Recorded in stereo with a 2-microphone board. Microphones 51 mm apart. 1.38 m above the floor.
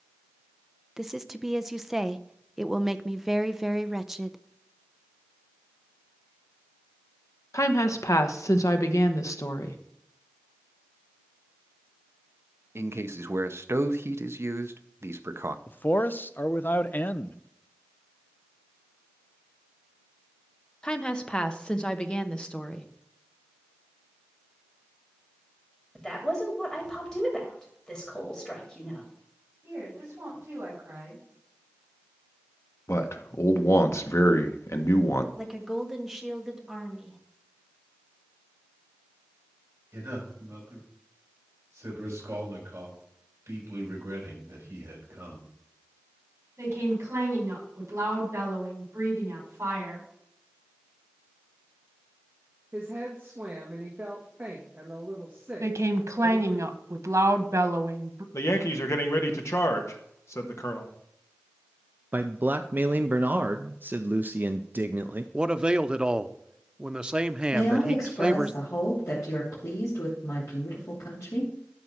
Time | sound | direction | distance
1.0 | a woman speaking | 5° right (ahead or behind) | 0.6 m
7.5 | a woman speaking | 85° left | 1.0 m
12.8 | a man speaking | 55° right (ahead or behind) | 0.8 m
15.7 | a man speaking | 40° left (ahead or behind) | 0.5 m
20.8 | a woman speaking | 20° left (ahead or behind) | 1.0 m
25.9 | a woman speaking | 15° left (ahead or behind) | 3 m
29.6 | a woman speaking | 35° right (ahead or behind) | 6 m
32.9 | a man speaking | 60° left (ahead or behind) | 1.0 m
35.4 | a woman speaking | 5° right (ahead or behind) | 1.7 m
39.9 | a man speaking | 55° right (ahead or behind) | 6 m
46.6 | a woman speaking | 65° right (ahead or behind) | 6 m
52.7 | a woman speaking | 35° right (ahead or behind) | 2 m
55.6 | a woman speaking | 75° right (ahead or behind) | 1.3 m
58.3 | a man speaking | 70° left (ahead or behind) | 1.5 m
62.1 | a man speaking | 40° right (ahead or behind) | 0.5 m
65.3 | a man speaking | 20° right (ahead or behind) | 0.6 m
67.5 | a woman speaking | 80° left | 3 m